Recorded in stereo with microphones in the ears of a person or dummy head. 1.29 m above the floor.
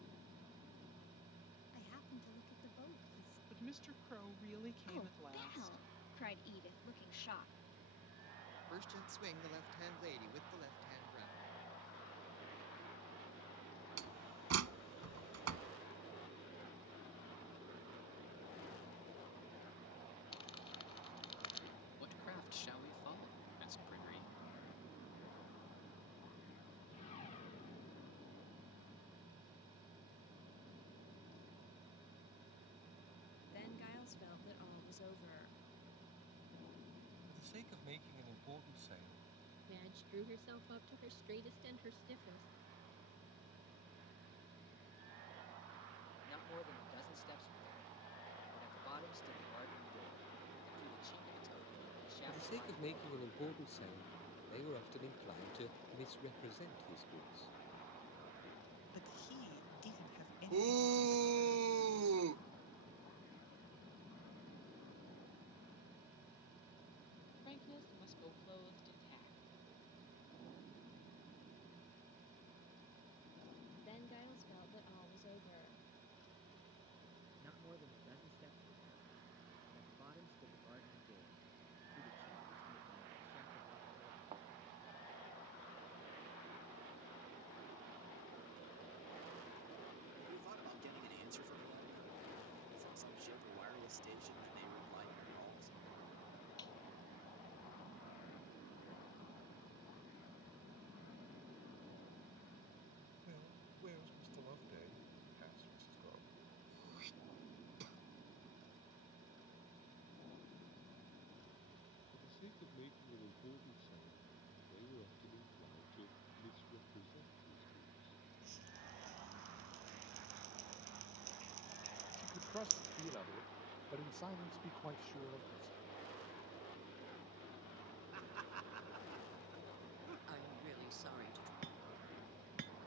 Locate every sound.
1.7 s a woman speaking: 50° left (ahead or behind)
3.5 s a woman speaking: 5° right (ahead or behind)
4.9 s a woman speaking: 50° left (ahead or behind)
8.7 s a woman speaking: 60° right (ahead or behind)
14.0 s a door slam: 85° right
20.3 s crumpling: 25° left (ahead or behind)
22.0 s a man speaking: 70° left (ahead or behind)
26.9 s a whoosh: 40° left (ahead or behind)
33.5 s a woman speaking: 50° left (ahead or behind)
37.3 s a man speaking: 35° right (ahead or behind)
39.7 s a woman speaking: 55° right (ahead or behind)
46.3 s a man speaking: 25° left (ahead or behind)
52.3 s a man speaking: 30° left (ahead or behind)
58.9 s a man speaking: 80° left
60.5 s a shout: 85° right
67.5 s a woman speaking: 30° left (ahead or behind)
73.8 s a woman speaking: 35° left (ahead or behind)
77.4 s a man speaking: 10° right (ahead or behind)
84.3 s a thud: 20° right (ahead or behind)
90.2 s a man speaking: 65° right (ahead or behind)
96.6 s a snare drum: 25° left (ahead or behind)
103.2 s a man speaking: 50° right (ahead or behind)
106.7 s throat clearing: 60° right (ahead or behind)
112.1 s a man speaking: 30° left (ahead or behind)
118.4 s dripping: 85° right
122.2 s a man speaking: 5° left (ahead or behind)
128.1 s laughter: 80° right
130.3 s a woman speaking: 75° right (ahead or behind)
131.6 s hammering: 45° right (ahead or behind)